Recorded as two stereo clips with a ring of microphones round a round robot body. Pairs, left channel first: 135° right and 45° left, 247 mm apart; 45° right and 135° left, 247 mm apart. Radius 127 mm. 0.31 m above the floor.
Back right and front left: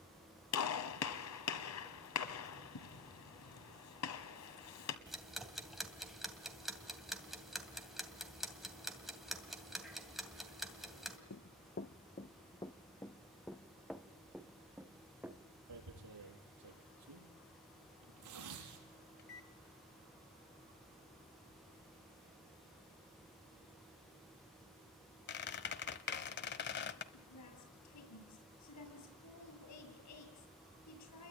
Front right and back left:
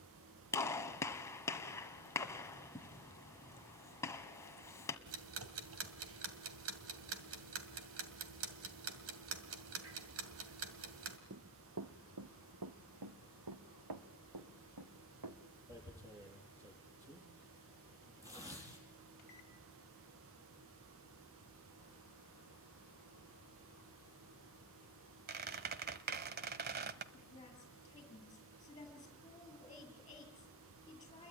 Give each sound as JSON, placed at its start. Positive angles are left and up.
{"t": 0.5, "sound": "a gunshot", "azimuth_deg": -125, "distance_m": 1.5}
{"t": 5.1, "sound": "ticking", "azimuth_deg": 135, "distance_m": 2.0}
{"t": 11.3, "sound": "running footsteps", "azimuth_deg": -175, "distance_m": 0.9}
{"t": 15.7, "sound": "tearing paper", "azimuth_deg": 60, "distance_m": 7.0}
{"t": 19.2, "sound": "a microwave", "azimuth_deg": -95, "distance_m": 1.4}
{"t": 25.3, "sound": "a squeak", "azimuth_deg": 180, "distance_m": 1.0}
{"t": 27.1, "sound": "a woman speaking", "azimuth_deg": -120, "distance_m": 8.0}